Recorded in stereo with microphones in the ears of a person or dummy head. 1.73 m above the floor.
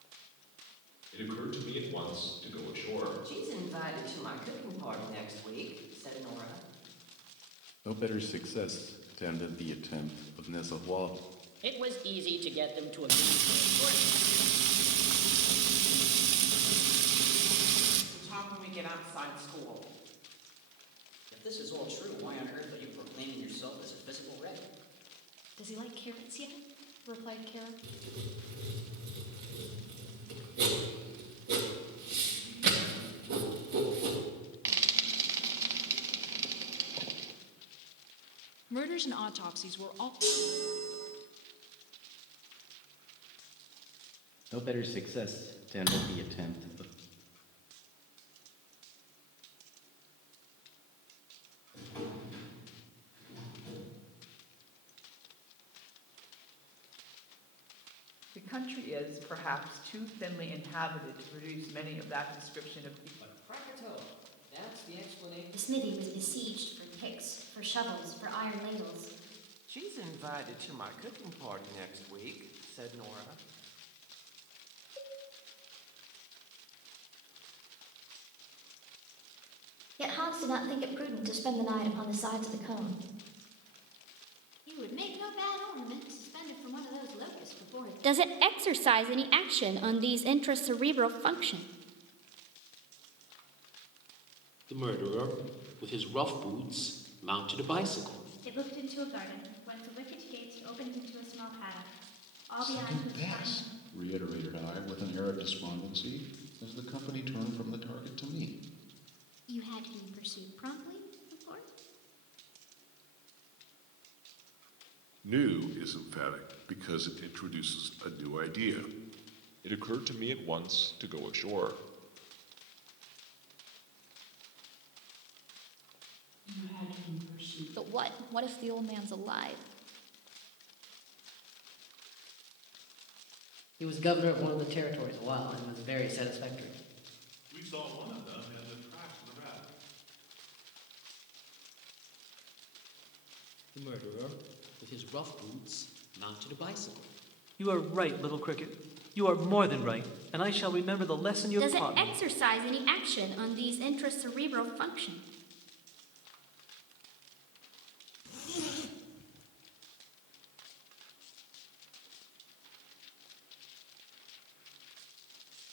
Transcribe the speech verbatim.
It occurred to me at once to go ashore. She's invited to my cooking party next week, said Nora. No better success attended the attempt of Nesavois. It was easy to get them to agree to We'll talk when we get outside school. If this is all true, why on earth are you proclaiming yourself as a physical wreck? Does he like carrots yet? Replied Kara. Murders and autopsies were all... No better success attended the attempt of... The country is, perhaps, too thinly inhabited to produce many of that description of... But Krakatoa, that's the explanation. The smithy was besieged for picks, for shovels, for iron ladles. She's invited to my cooking party next week, said Nora. Yet Hans did not think it prudent to spend the night upon the sides of the cone. It would make no bad ornament suspended from one of those locusts before it... Does it exercise any action on these intracerebral functions? The murderer, with his rough boots, mounted a bicycle. It looked into a garden, whence a wicket gate opened into a small paddock. All the eyes were pass, reiterated I with an air of despondency, as the company turned from the target to me. You had him pursued promptly, before? New is emphatic because it introduces a new idea. It occurred to me at once to go ashore. You had him pursued. But what? What if the old man's alive? He was governor of one of the territories a while and was very satisfactory. We saw one of them in the tracks of the rat. The murderer, with his rough boots, mounted a bicycle. You are right, little cricket. You are more than right, and I shall remember the lesson you have taught me. Does it exercise any action on these intracerebral functions?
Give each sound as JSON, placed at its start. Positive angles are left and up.
{"t": 1.1, "sound": "a man speaking", "side_deg": 50, "distance_m": 5.0}
{"t": 3.2, "sound": "a woman speaking", "side_deg": 10, "distance_m": 4.0}
{"t": 7.8, "sound": "a man speaking", "side_deg": 35, "distance_m": 0.7}
{"t": 11.6, "sound": "a man speaking", "side_deg": -45, "distance_m": 0.9}
{"t": 13.1, "sound": "frying", "side_deg": -65, "distance_m": 0.8}
{"t": 18.1, "sound": "a woman speaking", "side_deg": -5, "distance_m": 3.0}
{"t": 21.3, "sound": "a man speaking", "side_deg": 85, "distance_m": 3.0}
{"t": 25.6, "sound": "a woman speaking", "side_deg": 25, "distance_m": 1.1}
{"t": 27.8, "sound": "writing", "side_deg": -55, "distance_m": 2.0}
{"t": 34.6, "sound": "frying", "side_deg": -15, "distance_m": 0.9}
{"t": 38.7, "sound": "a woman speaking", "side_deg": 60, "distance_m": 0.6}
{"t": 40.2, "sound": "a chime", "side_deg": 15, "distance_m": 2.5}
{"t": 44.5, "sound": "a man speaking", "side_deg": 10, "distance_m": 0.8}
{"t": 45.9, "sound": "a thud", "side_deg": 65, "distance_m": 2.5}
{"t": 51.7, "sound": "a drawer", "side_deg": 10, "distance_m": 5.0}
{"t": 58.4, "sound": "a woman speaking", "side_deg": 10, "distance_m": 1.1}
{"t": 63.2, "sound": "a man speaking", "side_deg": 35, "distance_m": 3.0}
{"t": 65.5, "sound": "a woman speaking", "side_deg": -75, "distance_m": 2.5}
{"t": 69.7, "sound": "a woman speaking", "side_deg": -15, "distance_m": 0.9}
{"t": 75.0, "sound": "a cowbell", "side_deg": 5, "distance_m": 1.3}
{"t": 80.0, "sound": "a woman speaking", "side_deg": -5, "distance_m": 1.6}
{"t": 84.7, "sound": "a woman speaking", "side_deg": 80, "distance_m": 2.0}
{"t": 88.0, "sound": "a woman speaking", "side_deg": -30, "distance_m": 0.6}
{"t": 94.7, "sound": "a woman speaking", "side_deg": 5, "distance_m": 1.5}
{"t": 98.5, "sound": "a woman speaking", "side_deg": 80, "distance_m": 1.6}
{"t": 102.6, "sound": "a man speaking", "side_deg": 25, "distance_m": 1.5}
{"t": 109.5, "sound": "a woman speaking", "side_deg": 75, "distance_m": 1.1}
{"t": 115.2, "sound": "a man speaking", "side_deg": -75, "distance_m": 0.7}
{"t": 119.6, "sound": "a man speaking", "side_deg": -20, "distance_m": 0.5}
{"t": 126.5, "sound": "a woman speaking", "side_deg": 30, "distance_m": 6.5}
{"t": 127.8, "sound": "a woman speaking", "side_deg": -40, "distance_m": 0.6}
{"t": 133.8, "sound": "a man speaking", "side_deg": 35, "distance_m": 1.2}
{"t": 137.5, "sound": "a man speaking", "side_deg": 50, "distance_m": 3.5}
{"t": 143.8, "sound": "a woman speaking", "side_deg": 60, "distance_m": 1.1}
{"t": 147.6, "sound": "a man speaking", "side_deg": 5, "distance_m": 0.6}
{"t": 151.6, "sound": "a woman speaking", "side_deg": -60, "distance_m": 0.8}
{"t": 158.2, "sound": "a zipper", "side_deg": 80, "distance_m": 0.7}